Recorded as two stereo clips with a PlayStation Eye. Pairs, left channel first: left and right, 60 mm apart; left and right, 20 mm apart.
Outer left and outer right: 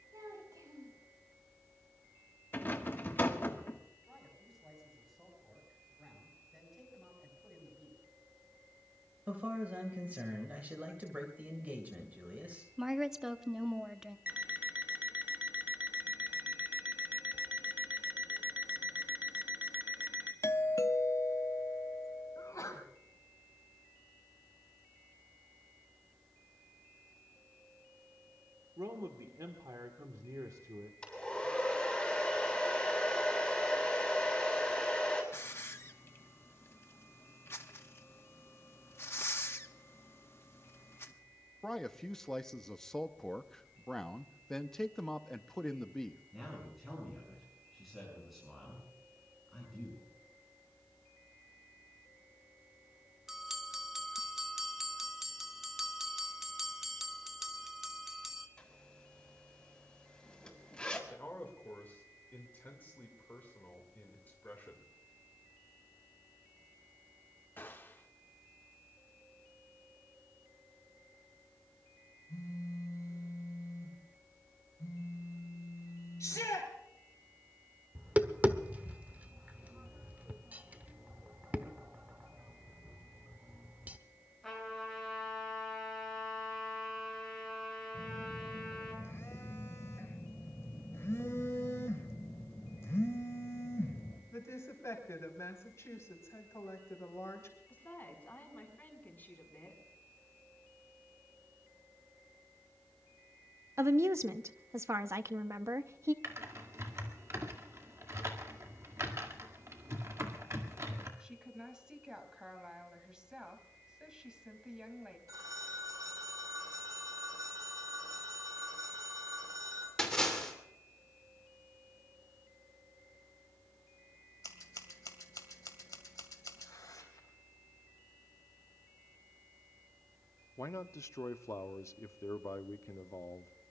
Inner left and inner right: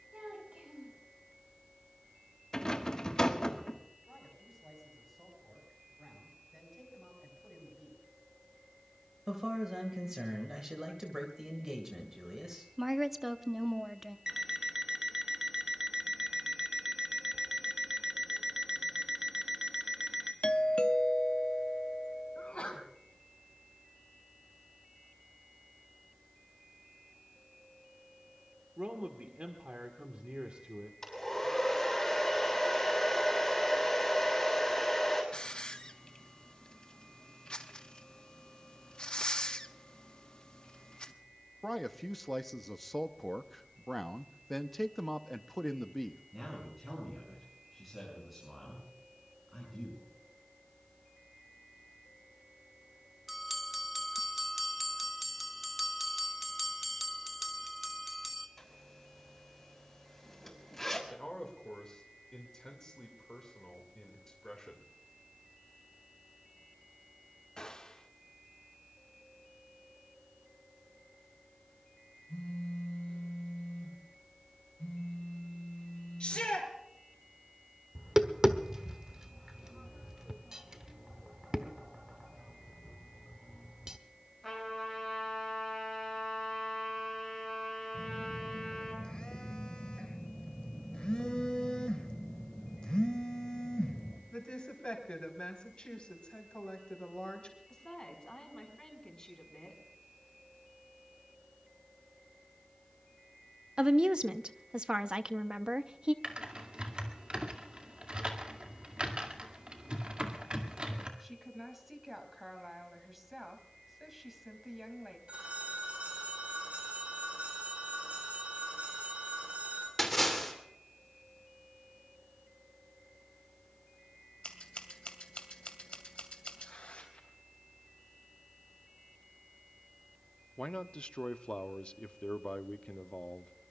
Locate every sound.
0.1 s a child speaking: 65° right (ahead or behind), 8 m
2.5 s a rattle: 35° left (ahead or behind), 1.5 m
4.1 s a man speaking: 5° right (ahead or behind), 10 m
9.3 s a man speaking: 25° right (ahead or behind), 1.9 m
12.8 s a woman speaking: 10° right (ahead or behind), 0.9 m
14.3 s an alarm clock: 25° right (ahead or behind), 1.2 m
20.4 s a doorbell: 55° left (ahead or behind), 0.6 m
22.4 s a sneeze: 65° left (ahead or behind), 4 m
28.8 s a man speaking: 70° right (ahead or behind), 1.6 m
31.0 s a hair dryer: 15° left (ahead or behind), 6.5 m
35.3 s a hiss: 45° left (ahead or behind), 1.2 m
41.6 s a man speaking: 10° left (ahead or behind), 0.8 m
46.3 s a man speaking: centre (ahead or behind), 7 m
53.3 s a bell: 5° right (ahead or behind), 1.1 m
58.6 s a zipper: 15° left (ahead or behind), 2.5 m
61.1 s a man speaking: 30° left (ahead or behind), 2 m
67.6 s a gunshot: 35° left (ahead or behind), 1.7 m
72.3 s a phone buzzing: 70° left (ahead or behind), 6.5 m
76.2 s a shout: 55° left (ahead or behind), 6 m
78.0 s tapping: 25° right (ahead or behind), 1.1 m
84.4 s a trumpet: 5° left (ahead or behind), 8 m
87.9 s a phone buzzing: 45° left (ahead or behind), 1.7 m
94.3 s a woman speaking: 50° left (ahead or behind), 4.5 m
97.7 s a woman speaking: 30° left (ahead or behind), 5 m
103.8 s a woman speaking: 50° right (ahead or behind), 0.8 m
106.2 s typing on a keyboard: 50° right (ahead or behind), 2.0 m
111.2 s a woman speaking: 15° right (ahead or behind), 2.5 m
115.3 s a phone ringing: 75° right (ahead or behind), 4.5 m
120.0 s a splash: 10° left (ahead or behind), 3 m
124.4 s scissors: 70° left (ahead or behind), 2.5 m
126.6 s tearing paper: 80° left, 4.5 m
130.6 s a man speaking: 55° left (ahead or behind), 0.6 m